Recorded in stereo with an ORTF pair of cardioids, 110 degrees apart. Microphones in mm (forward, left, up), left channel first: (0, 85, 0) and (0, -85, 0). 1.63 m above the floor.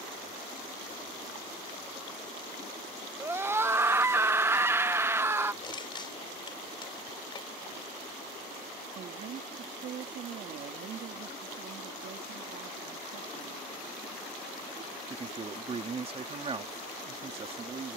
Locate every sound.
3.2 s a scream: 15° right
5.6 s crushing: 30° left
8.9 s a woman speaking: 55° right
15.1 s a man speaking: 35° right